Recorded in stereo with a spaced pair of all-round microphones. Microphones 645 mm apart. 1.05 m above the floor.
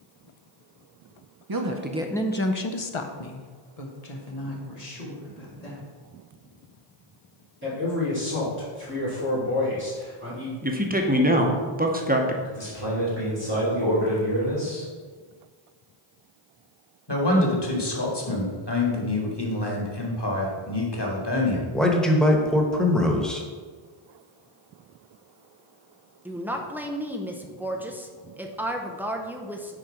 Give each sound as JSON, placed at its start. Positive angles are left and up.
{"t": 1.5, "sound": "a woman speaking", "side_deg": -35, "distance_m": 0.6}
{"t": 7.6, "sound": "a man speaking", "side_deg": -20, "distance_m": 2.5}
{"t": 10.6, "sound": "a man speaking", "side_deg": -15, "distance_m": 0.8}
{"t": 12.4, "sound": "a man speaking", "side_deg": 40, "distance_m": 3.0}
{"t": 17.1, "sound": "a man speaking", "side_deg": 40, "distance_m": 1.5}
{"t": 21.7, "sound": "a man speaking", "side_deg": 0, "distance_m": 1.0}
{"t": 26.2, "sound": "a woman speaking", "side_deg": -5, "distance_m": 0.5}